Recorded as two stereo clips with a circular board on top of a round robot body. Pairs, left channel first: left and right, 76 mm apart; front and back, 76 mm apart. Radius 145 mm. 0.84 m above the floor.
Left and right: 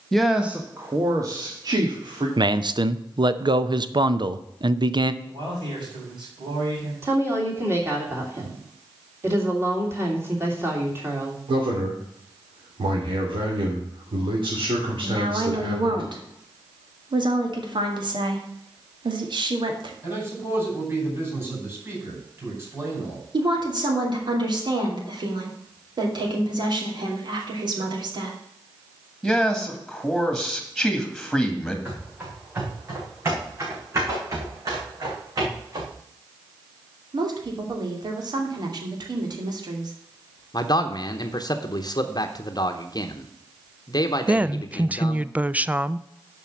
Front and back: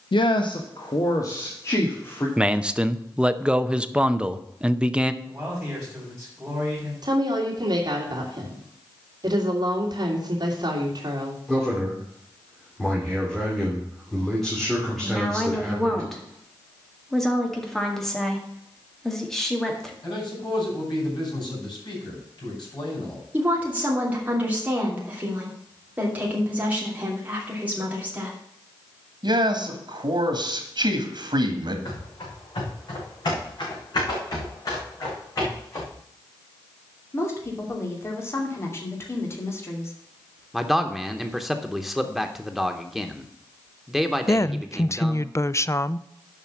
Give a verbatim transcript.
Yes, of course, Chief Free. Manston let go his bundle and began. Wealthier students gloried in. Tell me all you can make out about him. It is a long time since I saw you, Charles. Governor, mein Herr Valiant relates a circumstance no, I that happened. Won't. Was all he could find to say. As she went. And I suppose it will be the business of the speaker to explain all. He wanted someone to understand the feeling that had taken possession of him after his mother's death. Yes, of course, Chief Friedman. Most people believe there was some connection between the two mysteries. My dogman imperceptibly slipped back to the dog again. Day by day, then, he became continued Beauchamp,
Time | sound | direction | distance
0.1 | a man speaking | 5° left | 0.9 m
2.4 | a man speaking | 105° right | 0.7 m
5.2 | a man speaking | 100° right | 4.5 m
7.0 | a woman speaking | 145° right | 3 m
11.5 | a man speaking | 85° right | 2.5 m
15.0 | a woman speaking | 85° right | 2 m
20.0 | a man speaking | 25° right | 5.5 m
23.3 | a woman speaking | 110° right | 3 m
29.2 | a man speaking | straight behind | 2 m
31.9 | running footsteps | 20° right | 4 m
37.1 | a woman speaking | 55° right | 2.5 m
40.5 | a man speaking | 90° left | 1.0 m
44.3 | a woman speaking | 25° right | 0.5 m